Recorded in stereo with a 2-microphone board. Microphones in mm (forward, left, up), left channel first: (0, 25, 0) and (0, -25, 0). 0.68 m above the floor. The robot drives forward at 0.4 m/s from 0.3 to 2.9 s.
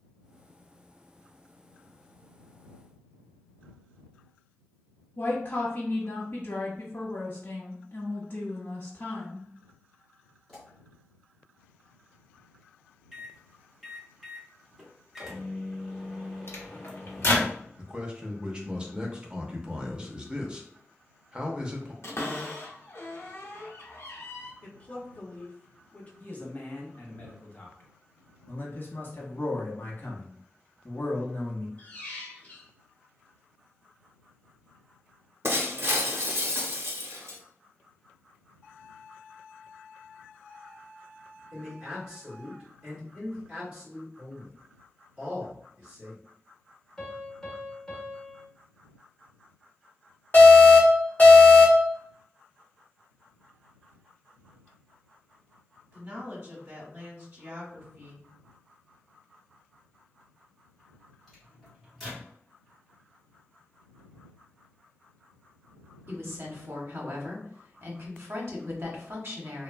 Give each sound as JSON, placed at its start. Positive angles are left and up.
{"t": 5.2, "sound": "a woman speaking", "side_deg": 40, "distance_m": 0.8}
{"t": 10.5, "sound": "a pop", "side_deg": 0, "distance_m": 1.9}
{"t": 13.1, "sound": "a microwave", "side_deg": -5, "distance_m": 0.7}
{"t": 16.5, "sound": "a microwave", "side_deg": 60, "distance_m": 0.8}
{"t": 17.8, "sound": "a man speaking", "side_deg": -20, "distance_m": 0.5}
{"t": 22.0, "sound": "a cupboard door", "side_deg": 60, "distance_m": 0.8}
{"t": 24.6, "sound": "a woman speaking", "side_deg": 35, "distance_m": 0.8}
{"t": 26.2, "sound": "a man speaking", "side_deg": 35, "distance_m": 0.7}
{"t": 28.5, "sound": "a man speaking", "side_deg": 40, "distance_m": 0.8}
{"t": 31.8, "sound": "a squeak", "side_deg": 35, "distance_m": 0.9}
{"t": 35.4, "sound": "breaking glass", "side_deg": -55, "distance_m": 0.6}
{"t": 41.5, "sound": "a man speaking", "side_deg": -15, "distance_m": 1.6}
{"t": 47.0, "sound": "a piano", "side_deg": 15, "distance_m": 0.8}
{"t": 50.3, "sound": "an alarm", "side_deg": 40, "distance_m": 1.3}
{"t": 55.9, "sound": "a woman speaking", "side_deg": -40, "distance_m": 1.2}
{"t": 61.3, "sound": "a microwave", "side_deg": 5, "distance_m": 1.6}
{"t": 66.1, "sound": "a woman speaking", "side_deg": -55, "distance_m": 0.9}